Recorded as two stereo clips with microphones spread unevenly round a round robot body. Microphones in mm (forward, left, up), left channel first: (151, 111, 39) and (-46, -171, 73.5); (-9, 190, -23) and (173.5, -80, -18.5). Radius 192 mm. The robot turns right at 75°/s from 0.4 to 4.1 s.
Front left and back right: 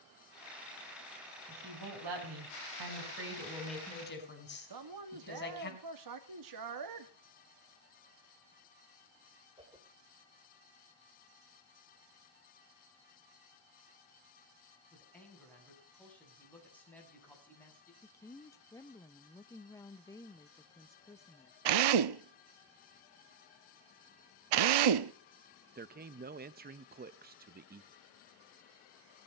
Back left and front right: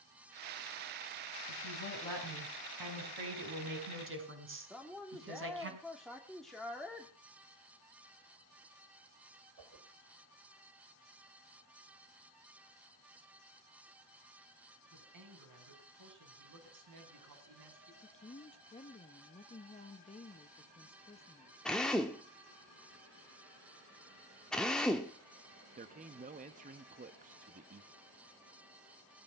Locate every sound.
1.5 s a woman speaking: 160° left, 5.5 m; by 5.7 s 5° right, 5.5 m
4.7 s a man speaking: 145° right, 1.9 m
9.6 s a whoosh: 50° right, 3.5 m
14.9 s a man speaking: 30° right, 6.5 m
18.0 s a woman speaking: 100° left, 0.8 m
21.6 s a drill: 150° right, 0.7 m
25.8 s a man speaking: 85° right, 0.6 m